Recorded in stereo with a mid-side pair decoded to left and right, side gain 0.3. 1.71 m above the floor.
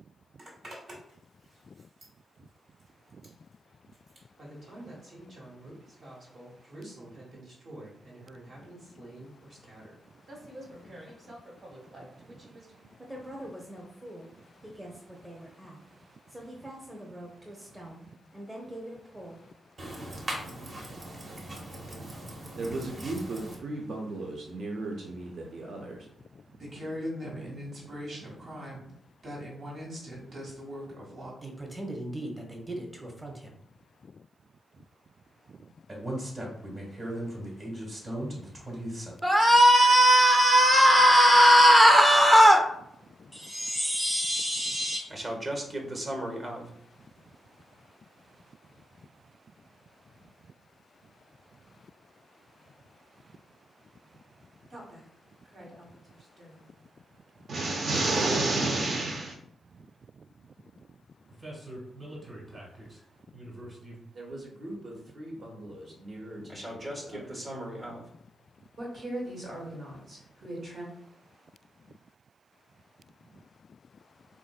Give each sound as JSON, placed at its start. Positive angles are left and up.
{"t": 0.4, "sound": "a zipper", "azimuth_deg": -65, "distance_m": 1.3}
{"t": 4.4, "sound": "a man speaking", "azimuth_deg": -65, "distance_m": 1.3}
{"t": 10.3, "sound": "a woman speaking", "azimuth_deg": -55, "distance_m": 1.4}
{"t": 13.0, "sound": "a woman speaking", "azimuth_deg": -20, "distance_m": 0.7}
{"t": 19.8, "sound": "ticking", "azimuth_deg": -50, "distance_m": 0.8}
{"t": 22.6, "sound": "a man speaking", "azimuth_deg": -65, "distance_m": 0.6}
{"t": 26.6, "sound": "a woman speaking", "azimuth_deg": -65, "distance_m": 1.3}
{"t": 31.4, "sound": "a man speaking", "azimuth_deg": -20, "distance_m": 0.8}
{"t": 35.9, "sound": "a man speaking", "azimuth_deg": -50, "distance_m": 1.5}
{"t": 39.2, "sound": "a shout", "azimuth_deg": -30, "distance_m": 0.6}
{"t": 43.3, "sound": "a chime", "azimuth_deg": -5, "distance_m": 0.8}
{"t": 45.1, "sound": "a man speaking", "azimuth_deg": -35, "distance_m": 0.9}
{"t": 54.7, "sound": "a woman speaking", "azimuth_deg": -60, "distance_m": 1.4}
{"t": 57.5, "sound": "an explosion", "azimuth_deg": -65, "distance_m": 0.5}
{"t": 61.3, "sound": "a man speaking", "azimuth_deg": -30, "distance_m": 1.5}
{"t": 64.1, "sound": "a man speaking", "azimuth_deg": -60, "distance_m": 1.1}
{"t": 66.5, "sound": "a man speaking", "azimuth_deg": -45, "distance_m": 1.0}
{"t": 68.8, "sound": "a woman speaking", "azimuth_deg": -65, "distance_m": 1.5}